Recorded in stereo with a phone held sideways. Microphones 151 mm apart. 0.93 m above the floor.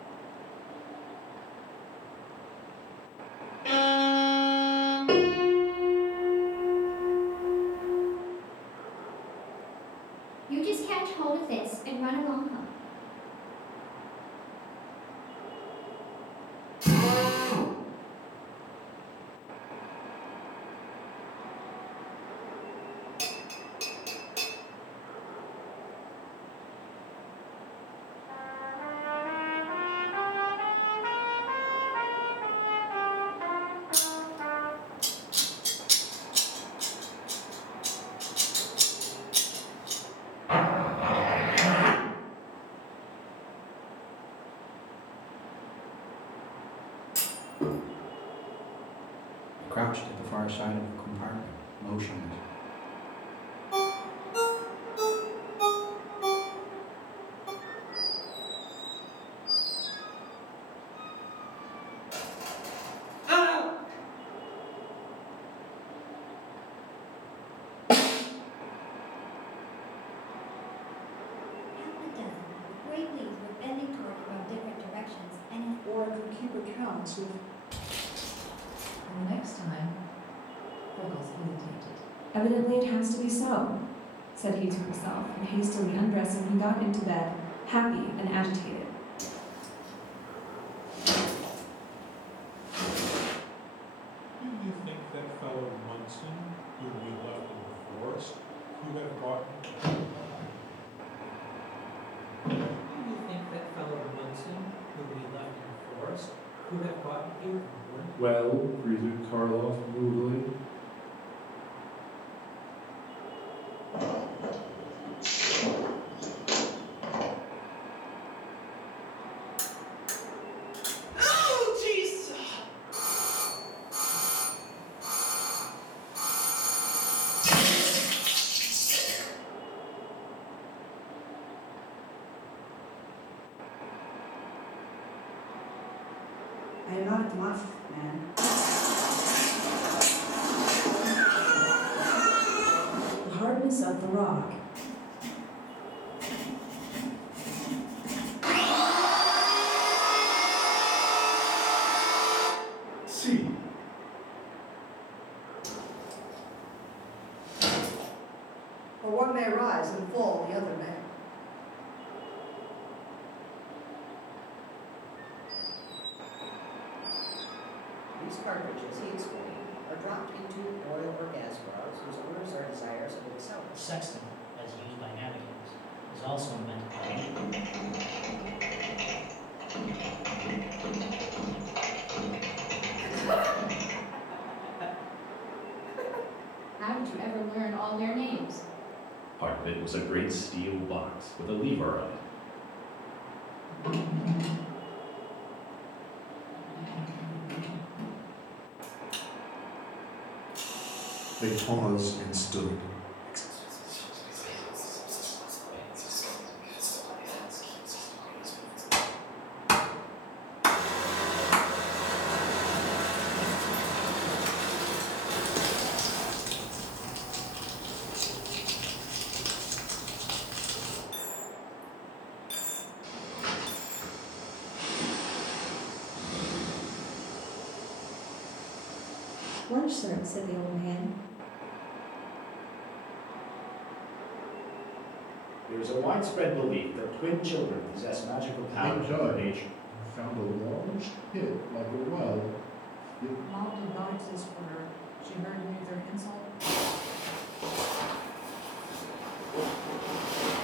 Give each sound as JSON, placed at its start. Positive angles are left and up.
{"t": 3.6, "sound": "a violin", "side_deg": 50, "distance_m": 0.6}
{"t": 5.1, "sound": "a piano", "side_deg": 10, "distance_m": 0.7}
{"t": 10.5, "sound": "a woman speaking", "side_deg": 65, "distance_m": 1.0}
{"t": 16.8, "sound": "a drill", "side_deg": 80, "distance_m": 1.5}
{"t": 23.2, "sound": "a bell", "side_deg": -45, "distance_m": 0.6}
{"t": 28.3, "sound": "a trumpet", "side_deg": -15, "distance_m": 0.9}
{"t": 33.9, "sound": "scissors", "side_deg": -45, "distance_m": 0.7}
{"t": 40.5, "sound": "a zipper", "side_deg": 50, "distance_m": 1.2}
{"t": 47.1, "sound": "a clunk", "side_deg": 20, "distance_m": 0.6}
{"t": 49.6, "sound": "a man speaking", "side_deg": 35, "distance_m": 0.6}
{"t": 53.7, "sound": "a ringtone", "side_deg": 40, "distance_m": 0.8}
{"t": 57.6, "sound": "a squeak", "side_deg": 50, "distance_m": 1.4}
{"t": 63.3, "sound": "a scream", "side_deg": 80, "distance_m": 1.4}
{"t": 67.9, "sound": "a snare drum", "side_deg": 75, "distance_m": 1.2}
{"t": 71.8, "sound": "a woman speaking", "side_deg": 40, "distance_m": 1.0}
{"t": 75.8, "sound": "a woman speaking", "side_deg": -60, "distance_m": 0.5}
{"t": 77.7, "sound": "sawing", "side_deg": 0, "distance_m": 0.9}
{"t": 79.1, "sound": "a woman speaking", "side_deg": 25, "distance_m": 0.5}
{"t": 82.3, "sound": "a woman speaking", "side_deg": 45, "distance_m": 0.7}
{"t": 89.2, "sound": "a whoosh", "side_deg": 40, "distance_m": 1.5}
{"t": 94.4, "sound": "a man speaking", "side_deg": -35, "distance_m": 0.6}
{"t": 99.6, "sound": "a drawer", "side_deg": 15, "distance_m": 1.2}
{"t": 102.9, "sound": "a man speaking", "side_deg": 10, "distance_m": 0.8}
{"t": 108.2, "sound": "a man speaking", "side_deg": 35, "distance_m": 0.8}
{"t": 113.9, "sound": "a splash", "side_deg": 40, "distance_m": 0.7}
{"t": 119.6, "sound": "cutlery clinking", "side_deg": 40, "distance_m": 1.1}
{"t": 121.1, "sound": "a shout", "side_deg": 25, "distance_m": 1.0}
{"t": 122.9, "sound": "a doorbell", "side_deg": 25, "distance_m": 1.0}
{"t": 127.4, "sound": "a crack", "side_deg": 25, "distance_m": 1.2}
{"t": 136.9, "sound": "a woman speaking", "side_deg": 45, "distance_m": 1.0}
{"t": 138.4, "sound": "a baby crying", "side_deg": -20, "distance_m": 0.5}
{"t": 143.2, "sound": "a woman speaking", "side_deg": -25, "distance_m": 0.7}
{"t": 144.8, "sound": "writing", "side_deg": 15, "distance_m": 1.2}
{"t": 148.4, "sound": "a blender", "side_deg": 0, "distance_m": 1.0}
{"t": 153.1, "sound": "a man speaking", "side_deg": 15, "distance_m": 1.2}
{"t": 155.6, "sound": "a whoosh", "side_deg": -20, "distance_m": 1.0}
{"t": 159.0, "sound": "a woman speaking", "side_deg": -65, "distance_m": 0.6}
{"t": 165.2, "sound": "a squeak", "side_deg": 45, "distance_m": 1.1}
{"t": 168.2, "sound": "a man speaking", "side_deg": -55, "distance_m": 0.6}
{"t": 173.7, "sound": "a man speaking", "side_deg": 30, "distance_m": 1.1}
{"t": 176.9, "sound": "typing on a keyboard", "side_deg": 25, "distance_m": 0.8}
{"t": 183.0, "sound": "laughter", "side_deg": 5, "distance_m": 0.8}
{"t": 186.8, "sound": "a woman speaking", "side_deg": 0, "distance_m": 0.8}
{"t": 189.4, "sound": "a man speaking", "side_deg": 30, "distance_m": 0.6}
{"t": 193.7, "sound": "a drawer", "side_deg": 80, "distance_m": 0.6}
{"t": 198.8, "sound": "a camera shutter", "side_deg": 35, "distance_m": 1.1}
{"t": 201.4, "sound": "a man speaking", "side_deg": 15, "distance_m": 0.5}
{"t": 203.5, "sound": "whispering", "side_deg": 50, "distance_m": 1.4}
{"t": 208.9, "sound": "a clap", "side_deg": 50, "distance_m": 1.3}
{"t": 210.7, "sound": "crushing", "side_deg": 40, "distance_m": 1.1}
{"t": 215.3, "sound": "crumpling", "side_deg": -15, "distance_m": 0.5}
{"t": 221.1, "sound": "a dropped coin", "side_deg": 55, "distance_m": 0.5}
{"t": 223.0, "sound": "breathing", "side_deg": 70, "distance_m": 1.4}
{"t": 229.7, "sound": "a woman speaking", "side_deg": 70, "distance_m": 0.9}
{"t": 235.7, "sound": "a man speaking", "side_deg": 55, "distance_m": 1.4}
{"t": 238.7, "sound": "a man speaking", "side_deg": 15, "distance_m": 1.6}
{"t": 243.4, "sound": "a woman speaking", "side_deg": 15, "distance_m": 0.5}
{"t": 246.6, "sound": "a zipper", "side_deg": 55, "distance_m": 0.8}